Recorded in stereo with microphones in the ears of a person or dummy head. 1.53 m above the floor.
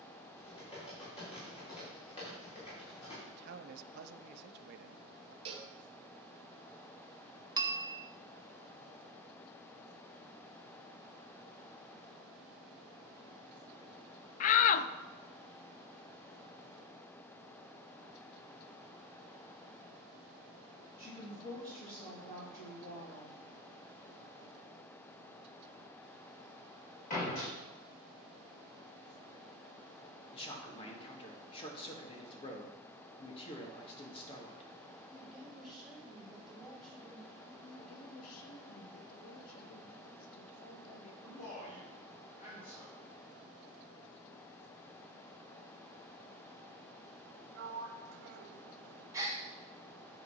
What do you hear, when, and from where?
0.4 s typing on a keyboard: 30° left (ahead or behind), 4 m
3.2 s a man speaking: 65° right (ahead or behind), 0.6 m
5.5 s a cowbell: 35° right (ahead or behind), 1.3 m
7.6 s a bell: 15° right (ahead or behind), 0.6 m
14.4 s a shout: 40° left (ahead or behind), 0.5 m
21.0 s a woman speaking: 45° left (ahead or behind), 3.5 m
27.1 s a door slam: 50° left (ahead or behind), 4 m
30.3 s a man speaking: 25° left (ahead or behind), 1.7 m
35.1 s a woman speaking: centre (ahead or behind), 3 m
37.6 s a woman speaking: 75° left (ahead or behind), 1.4 m
41.2 s a man speaking: 40° left (ahead or behind), 4.5 m
47.5 s a sliding door: 55° right (ahead or behind), 1.1 m
49.1 s a gasp: 15° right (ahead or behind), 1.3 m